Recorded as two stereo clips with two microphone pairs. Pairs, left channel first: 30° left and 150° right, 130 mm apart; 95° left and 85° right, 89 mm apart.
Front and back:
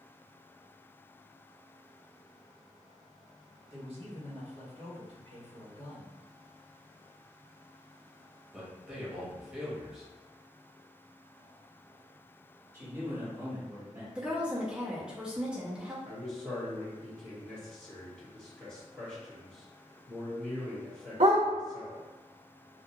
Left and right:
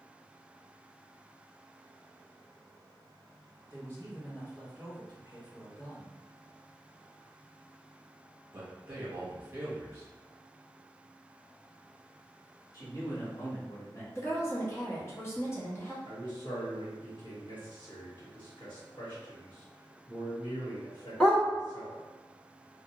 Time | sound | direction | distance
3.7 | a man speaking | 60° left | 1.8 m
8.5 | a man speaking | 60° right | 0.9 m
12.7 | a man speaking | 145° left | 1.4 m
14.2 | a woman speaking | 130° left | 0.9 m
16.1 | a man speaking | 115° left | 1.6 m
21.2 | a dog barking | straight behind | 0.7 m